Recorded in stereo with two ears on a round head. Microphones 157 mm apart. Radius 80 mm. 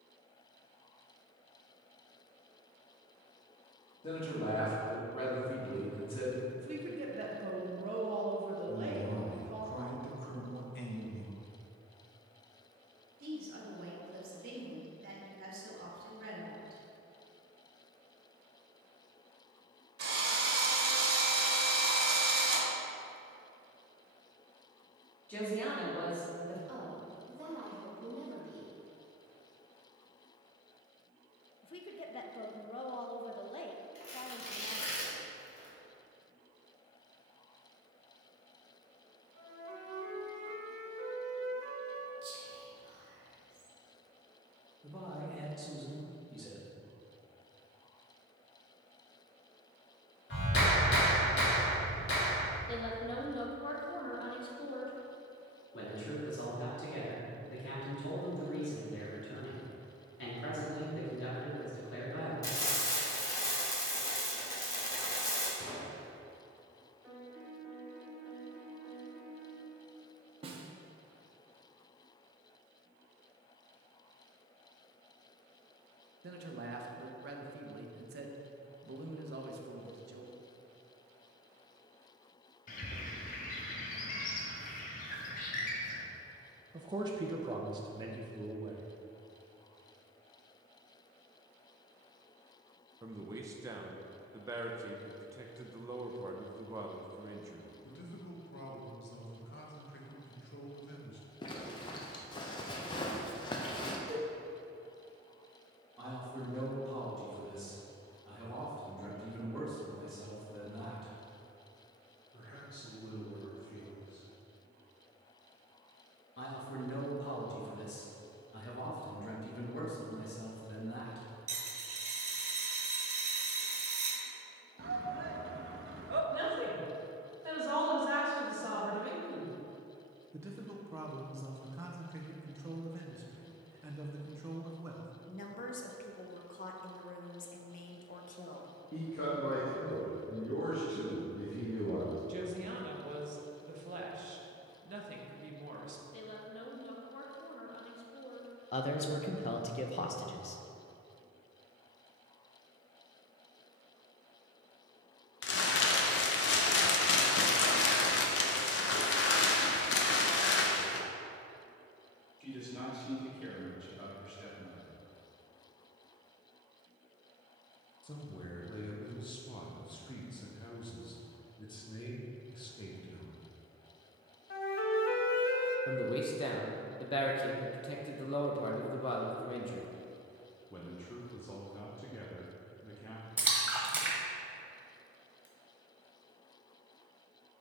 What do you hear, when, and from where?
4.0 s a man speaking: 35° left (ahead or behind), 2 m
6.6 s a woman speaking: 40° right (ahead or behind), 0.8 m
8.7 s a man speaking: 60° left (ahead or behind), 1.0 m
13.2 s a woman speaking: 60° right (ahead or behind), 1.6 m
20.0 s a drill: 65° right (ahead or behind), 1.3 m
25.3 s a woman speaking: 10° left (ahead or behind), 1.8 m
26.7 s a woman speaking: 20° right (ahead or behind), 1.4 m
31.6 s a woman speaking: 35° left (ahead or behind), 0.6 m
34.0 s tearing paper: 40° left (ahead or behind), 1.4 m
39.4 s a flute: 70° right (ahead or behind), 1.5 m
42.2 s whispering: 65° right (ahead or behind), 1.5 m
44.8 s a man speaking: centre (ahead or behind), 1.5 m
50.3 s a clap: 65° left (ahead or behind), 2 m
52.7 s a woman speaking: 30° left (ahead or behind), 1.2 m
55.7 s a man speaking: 85° left, 2.0 m
62.4 s frying: 20° left (ahead or behind), 1.3 m
65.6 s a gunshot: 25° left (ahead or behind), 1.0 m
67.0 s a piano: 5° right (ahead or behind), 1.3 m
70.4 s a snare drum: 35° right (ahead or behind), 0.7 m
76.2 s a man speaking: 65° right (ahead or behind), 0.8 m
82.7 s a bird: 50° left (ahead or behind), 0.9 m
86.7 s a man speaking: 25° right (ahead or behind), 0.5 m
93.0 s a man speaking: 20° right (ahead or behind), 0.6 m
97.8 s a man speaking: 65° left (ahead or behind), 1.0 m
101.4 s a zipper: 25° left (ahead or behind), 0.6 m
104.1 s a cowbell: 50° left (ahead or behind), 1.5 m
106.0 s a man speaking: centre (ahead or behind), 2 m
112.3 s a man speaking: 70° left (ahead or behind), 1.9 m
116.4 s a man speaking: 65° left (ahead or behind), 1.4 m
121.5 s a dropped coin: 40° right (ahead or behind), 1.6 m
124.8 s a shout: 60° right (ahead or behind), 0.8 m
126.3 s a woman speaking: 15° right (ahead or behind), 1.7 m
130.3 s a man speaking: 15° right (ahead or behind), 0.7 m
135.3 s a woman speaking: 50° left (ahead or behind), 0.7 m
138.9 s a man speaking: 55° left (ahead or behind), 1.1 m
142.3 s a woman speaking: 45° right (ahead or behind), 0.9 m
146.1 s a woman speaking: 40° left (ahead or behind), 0.7 m
148.7 s a man speaking: 40° left (ahead or behind), 0.5 m
155.4 s crumpling: 80° left, 0.6 m
162.4 s a man speaking: 5° right (ahead or behind), 2.0 m
168.0 s a man speaking: 30° left (ahead or behind), 0.9 m
174.5 s a flute: 55° left (ahead or behind), 0.6 m
175.9 s a man speaking: 30° left (ahead or behind), 0.6 m
180.7 s a man speaking: 15° left (ahead or behind), 0.7 m
183.4 s a splash: 10° right (ahead or behind), 1.0 m